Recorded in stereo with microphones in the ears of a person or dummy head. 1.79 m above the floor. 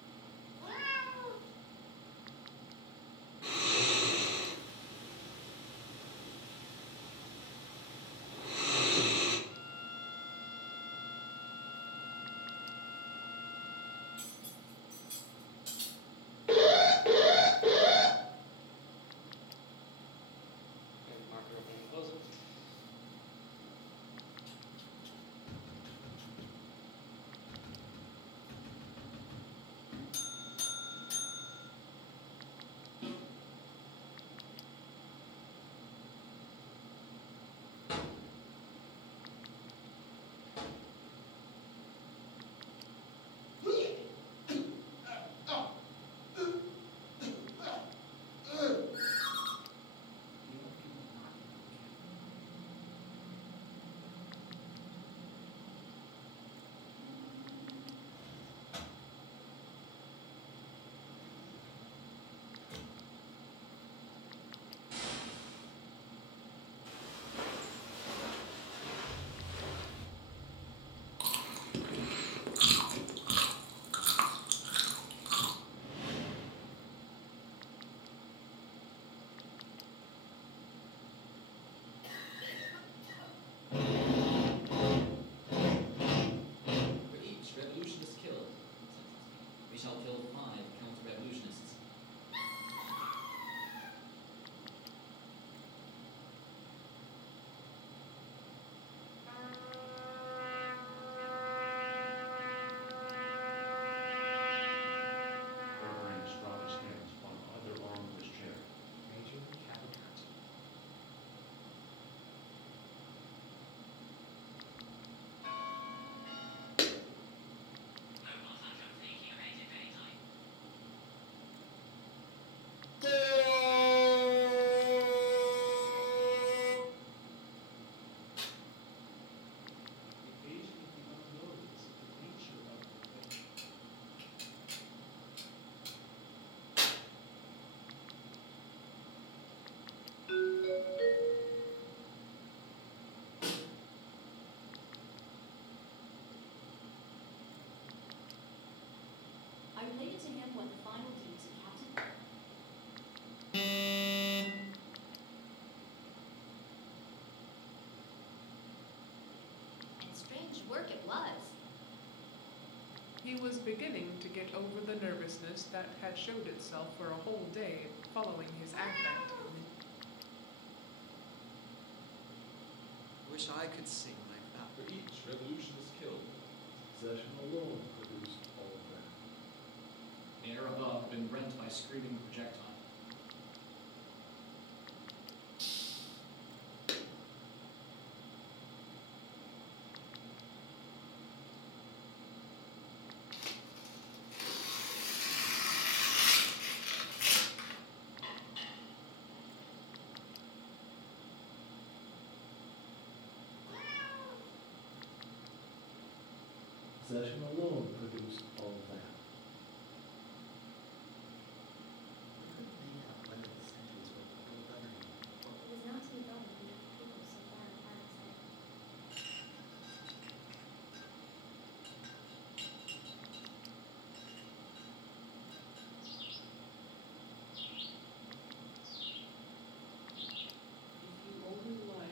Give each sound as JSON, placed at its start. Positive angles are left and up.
{"t": 0.5, "sound": "a cat meowing", "side_deg": -20, "distance_m": 2.5}
{"t": 3.4, "sound": "snoring", "side_deg": -15, "distance_m": 0.9}
{"t": 9.5, "sound": "a violin", "side_deg": 45, "distance_m": 0.9}
{"t": 14.2, "sound": "cutlery clinking", "side_deg": -15, "distance_m": 0.9}
{"t": 16.5, "sound": "an alarm", "side_deg": 0, "distance_m": 0.9}
{"t": 21.0, "sound": "writing", "side_deg": 55, "distance_m": 0.6}
{"t": 25.5, "sound": "tapping", "side_deg": 55, "distance_m": 1.9}
{"t": 30.1, "sound": "a buzzer", "side_deg": 75, "distance_m": 1.8}
{"t": 33.0, "sound": "a snare drum", "side_deg": -45, "distance_m": 2.0}
{"t": 37.9, "sound": "a thud", "side_deg": 30, "distance_m": 1.1}
{"t": 43.6, "sound": "a shout", "side_deg": 80, "distance_m": 2.0}
{"t": 48.9, "sound": "a ringtone", "side_deg": 25, "distance_m": 0.8}
{"t": 50.5, "sound": "a man speaking", "side_deg": -50, "distance_m": 1.0}
{"t": 52.0, "sound": "typing on a keyboard", "side_deg": -70, "distance_m": 0.5}
{"t": 58.1, "sound": "a drawer", "side_deg": 5, "distance_m": 1.8}
{"t": 64.9, "sound": "an explosion", "side_deg": -35, "distance_m": 0.7}
{"t": 66.8, "sound": "footsteps", "side_deg": -25, "distance_m": 2.5}
{"t": 69.0, "sound": "an explosion", "side_deg": 50, "distance_m": 2.0}
{"t": 71.2, "sound": "chewing", "side_deg": -45, "distance_m": 0.6}
{"t": 75.7, "sound": "a whoosh", "side_deg": -25, "distance_m": 0.9}
{"t": 82.0, "sound": "a cough", "side_deg": 25, "distance_m": 1.3}
{"t": 83.7, "sound": "a drill", "side_deg": 20, "distance_m": 0.5}
{"t": 87.1, "sound": "a man speaking", "side_deg": -45, "distance_m": 0.8}
{"t": 92.3, "sound": "laughter", "side_deg": 30, "distance_m": 1.3}
{"t": 99.3, "sound": "a trumpet", "side_deg": -10, "distance_m": 1.6}
{"t": 105.8, "sound": "a man speaking", "side_deg": 20, "distance_m": 0.8}
{"t": 109.0, "sound": "a man speaking", "side_deg": 55, "distance_m": 1.5}
{"t": 114.7, "sound": "a bell", "side_deg": 35, "distance_m": 2.0}
{"t": 116.8, "sound": "a clap", "side_deg": 15, "distance_m": 0.6}
{"t": 118.2, "sound": "whispering", "side_deg": 50, "distance_m": 1.4}
{"t": 123.0, "sound": "a shout", "side_deg": 55, "distance_m": 1.0}
{"t": 128.4, "sound": "tearing paper", "side_deg": 20, "distance_m": 1.6}
{"t": 130.2, "sound": "a man speaking", "side_deg": 10, "distance_m": 1.1}
{"t": 133.3, "sound": "a camera shutter", "side_deg": -25, "distance_m": 1.2}
{"t": 136.8, "sound": "tearing paper", "side_deg": -10, "distance_m": 1.4}
{"t": 140.3, "sound": "a doorbell", "side_deg": 75, "distance_m": 1.9}
{"t": 143.4, "sound": "a snare drum", "side_deg": 30, "distance_m": 1.4}
{"t": 149.8, "sound": "a woman speaking", "side_deg": -25, "distance_m": 0.7}
{"t": 152.0, "sound": "a clap", "side_deg": 0, "distance_m": 1.0}
{"t": 153.5, "sound": "an alarm", "side_deg": 30, "distance_m": 0.7}
{"t": 160.0, "sound": "a woman speaking", "side_deg": 65, "distance_m": 0.8}
{"t": 163.2, "sound": "a woman speaking", "side_deg": 50, "distance_m": 0.6}
{"t": 168.7, "sound": "a cat meowing", "side_deg": -35, "distance_m": 1.3}
{"t": 173.2, "sound": "a woman speaking", "side_deg": -55, "distance_m": 0.5}
{"t": 174.8, "sound": "a man speaking", "side_deg": 5, "distance_m": 0.7}
{"t": 176.9, "sound": "a man speaking", "side_deg": 60, "distance_m": 1.2}
{"t": 180.4, "sound": "a man speaking", "side_deg": -55, "distance_m": 2.5}
{"t": 185.6, "sound": "a hiss", "side_deg": -60, "distance_m": 1.0}
{"t": 186.9, "sound": "a clap", "side_deg": 40, "distance_m": 0.6}
{"t": 193.3, "sound": "tearing paper", "side_deg": 40, "distance_m": 0.6}
{"t": 198.2, "sound": "dishes clattering", "side_deg": 20, "distance_m": 0.8}
{"t": 203.6, "sound": "a cat meowing", "side_deg": 30, "distance_m": 2.5}
{"t": 207.0, "sound": "a man speaking", "side_deg": -15, "distance_m": 0.5}
{"t": 212.4, "sound": "a man speaking", "side_deg": -55, "distance_m": 1.0}
{"t": 215.6, "sound": "a woman speaking", "side_deg": 0, "distance_m": 1.3}
{"t": 219.1, "sound": "a clink", "side_deg": -30, "distance_m": 0.8}
{"t": 226.0, "sound": "a bird", "side_deg": 15, "distance_m": 1.0}
{"t": 231.0, "sound": "a woman speaking", "side_deg": -25, "distance_m": 0.7}